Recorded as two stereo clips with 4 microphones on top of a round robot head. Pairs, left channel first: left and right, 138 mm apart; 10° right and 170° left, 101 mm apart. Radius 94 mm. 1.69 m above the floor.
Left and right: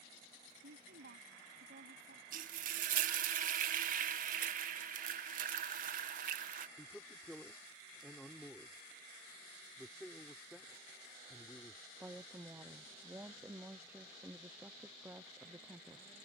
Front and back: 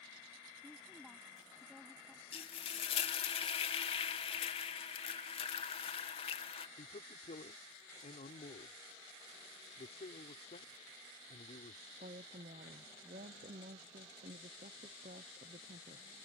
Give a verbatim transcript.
Enfim, deu He took the tiller and unmoored. The sail was set, and we were quiet from water, warmth and moisture from the destructive breath of the tempest.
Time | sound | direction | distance
0.6 | a woman speaking | 95° right | ?
2.3 | frying | 55° right | ?
6.8 | a man speaking | straight ahead | ?
12.0 | a woman speaking | 170° right | ?